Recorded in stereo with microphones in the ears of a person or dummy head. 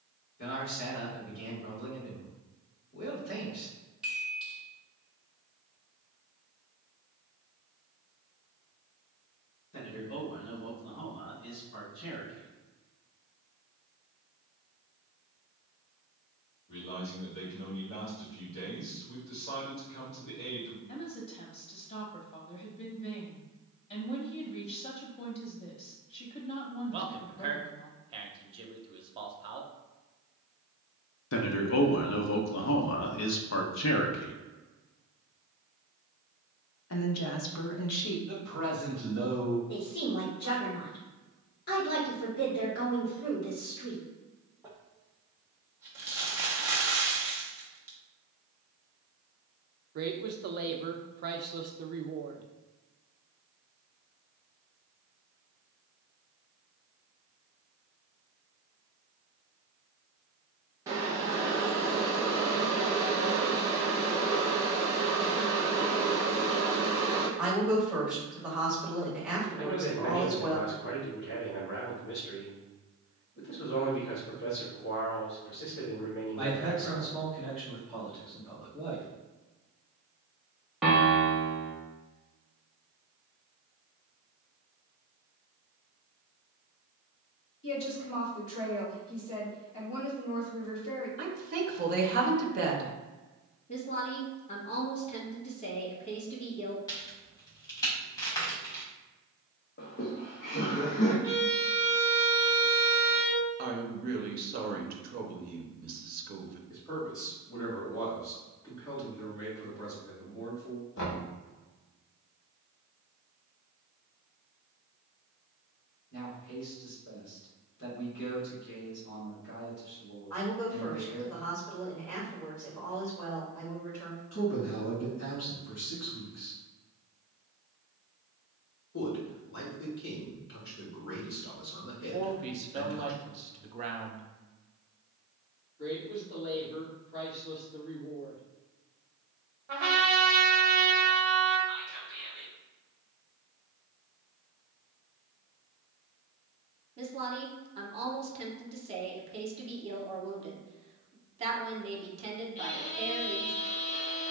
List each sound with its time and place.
0.4 s a man speaking: 55° left (ahead or behind), 1.6 m
4.0 s a chime: centre (ahead or behind), 1.3 m
9.7 s a man speaking: 65° left (ahead or behind), 1.7 m
16.7 s a man speaking: 30° left (ahead or behind), 2.0 m
20.9 s a woman speaking: 35° left (ahead or behind), 0.6 m
26.9 s a man speaking: 30° right (ahead or behind), 0.6 m
31.3 s a man speaking: 60° left (ahead or behind), 0.5 m
36.9 s a woman speaking: 80° left, 0.7 m
38.3 s a man speaking: 45° right (ahead or behind), 1.0 m
39.7 s a woman speaking: 55° left (ahead or behind), 1.7 m
44.6 s crumpling: 15° right (ahead or behind), 0.5 m
50.0 s a woman speaking: 50° right (ahead or behind), 0.5 m
60.9 s boiling: 15° right (ahead or behind), 0.7 m
67.4 s a woman speaking: 5° right (ahead or behind), 1.2 m
69.6 s a man speaking: 55° left (ahead or behind), 1.2 m
76.4 s a man speaking: centre (ahead or behind), 1.0 m
80.8 s a piano: 5° right (ahead or behind), 0.9 m
87.6 s a woman speaking: 35° left (ahead or behind), 1.8 m
91.2 s a woman speaking: 40° right (ahead or behind), 0.6 m
93.7 s a woman speaking: 35° left (ahead or behind), 1.0 m
96.9 s a crack: 20° left (ahead or behind), 0.8 m
99.8 s laughter: 50° left (ahead or behind), 0.6 m
101.2 s a violin: 10° right (ahead or behind), 1.0 m
103.6 s a woman speaking: 45° right (ahead or behind), 0.6 m
106.7 s a man speaking: 20° left (ahead or behind), 1.3 m
111.0 s knocking: 70° left (ahead or behind), 1.0 m
116.1 s a man speaking: 55° left (ahead or behind), 1.5 m
120.3 s a woman speaking: 15° left (ahead or behind), 1.4 m
124.3 s a man speaking: 75° left (ahead or behind), 1.9 m
128.9 s a man speaking: 55° left (ahead or behind), 1.5 m
132.1 s a man speaking: 35° right (ahead or behind), 0.6 m
135.8 s a woman speaking: 35° left (ahead or behind), 1.8 m
139.7 s a trumpet: 50° right (ahead or behind), 1.2 m
141.7 s whispering: 50° left (ahead or behind), 1.6 m
147.0 s a woman speaking: 35° right (ahead or behind), 0.8 m
152.6 s a violin: 35° left (ahead or behind), 0.5 m